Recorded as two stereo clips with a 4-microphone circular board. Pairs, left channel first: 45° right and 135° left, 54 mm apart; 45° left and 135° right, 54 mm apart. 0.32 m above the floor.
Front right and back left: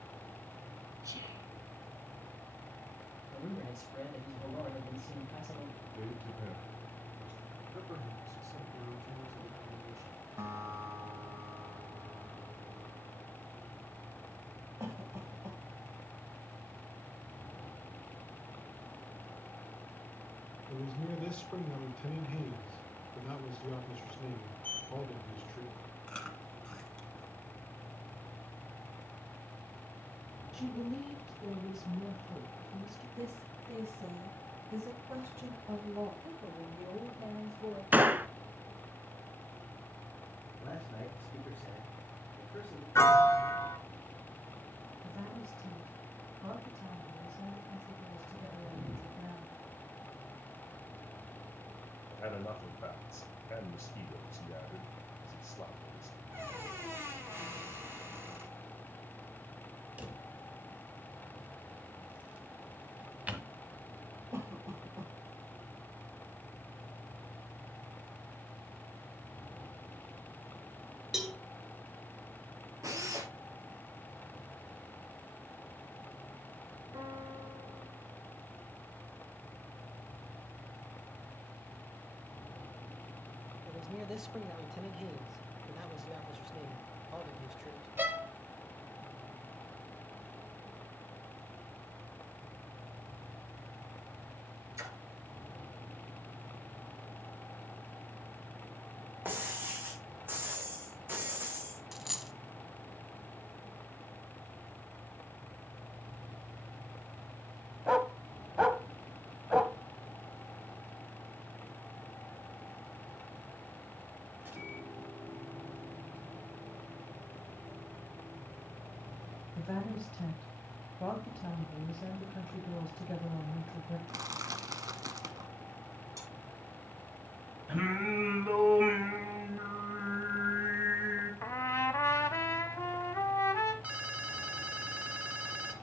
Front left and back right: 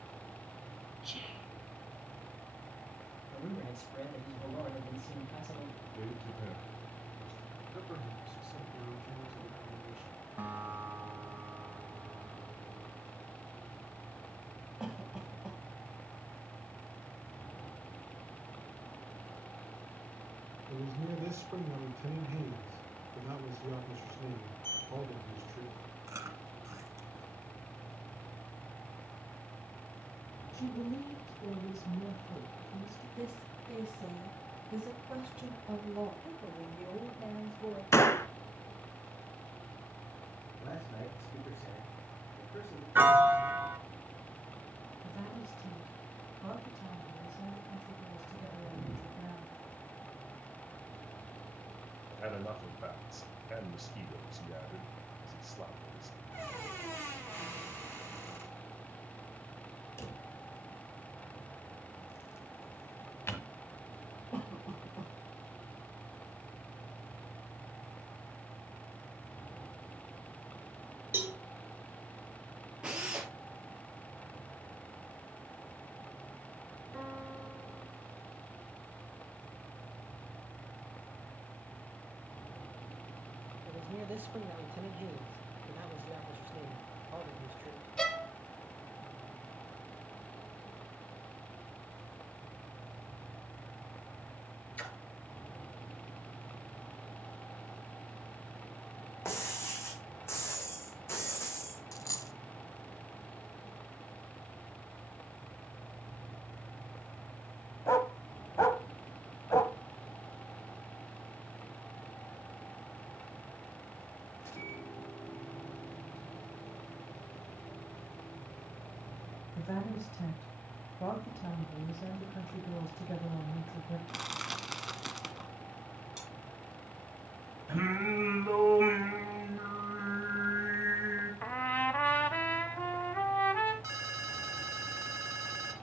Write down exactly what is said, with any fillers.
The rumor had spread that his Velar had been seen pass out. Eight to ten. Pepper successful routines of the combination. It was near this spring that Lieutenant Haynes, but that was the officer's name, called him his troop. She believed there was more hope. This, they say, is a question of law. Echoing the old man's voice. Last night, the speaker said, the curse of the... The valley's tent brought the town boys and the country boys together on neutral ground. I've had enough of bats and mosquitoes, he added, as he slapped at his stick. It was near this spring that Lieutenant Haynes, for that was the officer's name, called in his troops. The Vanner's tent brought the town boys and the country girls together on neutral ground.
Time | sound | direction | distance
1.0 | whispering | 140° left | 3.5 m
3.3 | a man speaking | 5° left | 2 m
5.8 | a man speaking | 95° left | 1.6 m
7.7 | a man speaking | 140° left | 6.5 m
10.4 | a guitar | 170° left | 1.1 m
14.8 | a cough | 150° left | 2.5 m
20.7 | a man speaking | 115° right | 3 m
24.6 | a sliding door | 10° left | 1.0 m
26.1 | chewing | 115° right | 1.6 m
30.5 | a woman speaking | 55° left | 3.5 m
33.2 | a woman speaking | 160° left | 2.5 m
36.2 | a woman speaking | 120° left | 6 m
37.9 | a gunshot | 80° left | 0.6 m
40.6 | a man speaking | 10° left | 3 m
43.0 | a piano | 85° right | 0.8 m
45.0 | a woman speaking | 145° left | 3.5 m
48.5 | a whoosh | 130° left | 4 m
52.1 | a man speaking | 40° right | 1.2 m
56.3 | a squeak | 90° left | 7.5 m
60.0 | a drawer | 75° left | 1.3 m
64.3 | a cough | 105° left | 5 m
71.1 | a cowbell | 140° right | 1.9 m
72.8 | a drill | 150° left | 3.5 m
76.9 | a piano | 130° left | 3.5 m
83.7 | a man speaking | 150° right | 1.1 m
88.0 | a violin | 110° left | 1.6 m
94.8 | a splash | 110° left | 1.7 m
99.2 | breaking glass | 85° left | 2.5 m
101.9 | a dropped coin | 50° left | 0.7 m
107.9 | a dog barking | 65° left | 0.8 m
114.4 | a microwave | 80° left | 7 m
119.5 | a woman speaking | 15° left | 1.6 m
124.1 | crushing | 135° left | 0.7 m
126.2 | chewing | 145° left | 6 m
127.7 | singing | 170° right | 2.5 m
131.4 | a trumpet | 10° right | 0.7 m
133.8 | a ringtone | 160° right | 2 m